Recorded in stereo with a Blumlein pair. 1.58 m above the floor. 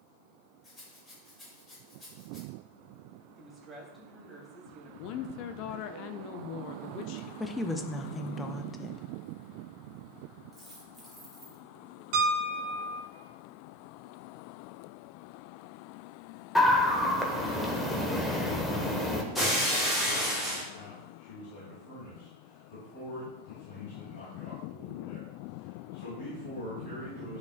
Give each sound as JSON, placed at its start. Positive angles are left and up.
{"t": 0.6, "sound": "a rattle", "azimuth_deg": 15, "distance_m": 3.0}
{"t": 3.4, "sound": "a woman speaking", "azimuth_deg": -10, "distance_m": 3.0}
{"t": 5.0, "sound": "a woman speaking", "azimuth_deg": 40, "distance_m": 0.5}
{"t": 7.4, "sound": "a woman speaking", "azimuth_deg": 10, "distance_m": 0.6}
{"t": 10.5, "sound": "a dropped coin", "azimuth_deg": 0, "distance_m": 2.5}
{"t": 12.1, "sound": "a piano", "azimuth_deg": -45, "distance_m": 2.0}
{"t": 16.6, "sound": "a scream", "azimuth_deg": 5, "distance_m": 1.5}
{"t": 19.4, "sound": "breaking glass", "azimuth_deg": 5, "distance_m": 3.0}
{"t": 20.7, "sound": "a man speaking", "azimuth_deg": 50, "distance_m": 3.0}